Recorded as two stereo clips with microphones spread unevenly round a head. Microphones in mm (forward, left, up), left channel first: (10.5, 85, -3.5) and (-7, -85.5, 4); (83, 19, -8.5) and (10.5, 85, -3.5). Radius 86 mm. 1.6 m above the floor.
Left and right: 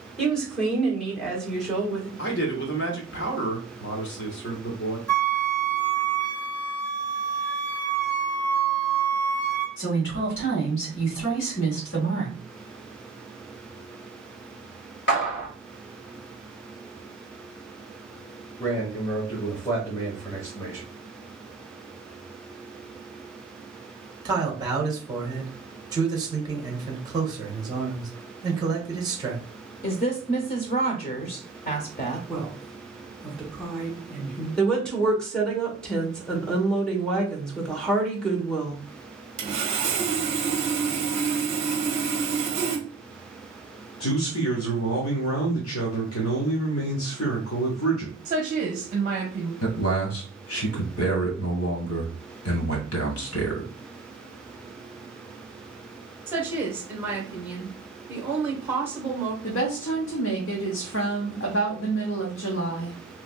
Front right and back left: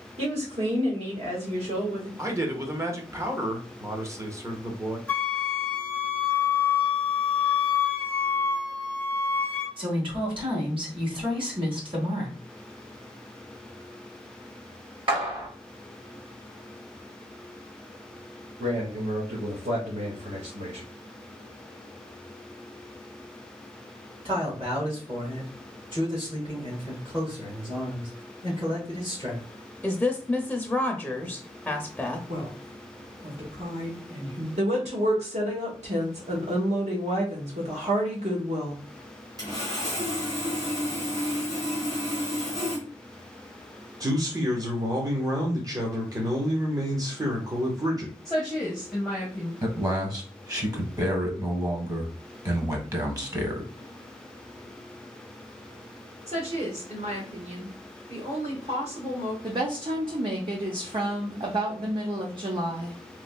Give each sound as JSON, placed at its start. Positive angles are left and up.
{"t": 0.2, "sound": "a woman speaking", "azimuth_deg": 170, "distance_m": 1.5}
{"t": 2.2, "sound": "a man speaking", "azimuth_deg": 80, "distance_m": 1.0}
{"t": 5.1, "sound": "a flute", "azimuth_deg": 10, "distance_m": 1.0}
{"t": 9.8, "sound": "a woman speaking", "azimuth_deg": 105, "distance_m": 1.9}
{"t": 15.1, "sound": "a clap", "azimuth_deg": 110, "distance_m": 2.0}
{"t": 18.6, "sound": "a man speaking", "azimuth_deg": 155, "distance_m": 1.2}
{"t": 24.2, "sound": "a man speaking", "azimuth_deg": -165, "distance_m": 1.3}
{"t": 29.8, "sound": "a woman speaking", "azimuth_deg": 40, "distance_m": 0.7}
{"t": 32.3, "sound": "a man speaking", "azimuth_deg": 175, "distance_m": 1.1}
{"t": 34.6, "sound": "a woman speaking", "azimuth_deg": 170, "distance_m": 1.1}
{"t": 39.4, "sound": "sawing", "azimuth_deg": -155, "distance_m": 1.1}
{"t": 44.0, "sound": "a man speaking", "azimuth_deg": 85, "distance_m": 0.9}
{"t": 48.2, "sound": "a woman speaking", "azimuth_deg": -135, "distance_m": 0.8}
{"t": 49.6, "sound": "a man speaking", "azimuth_deg": 80, "distance_m": 1.4}
{"t": 56.3, "sound": "a woman speaking", "azimuth_deg": -175, "distance_m": 1.4}
{"t": 59.4, "sound": "a woman speaking", "azimuth_deg": 100, "distance_m": 0.7}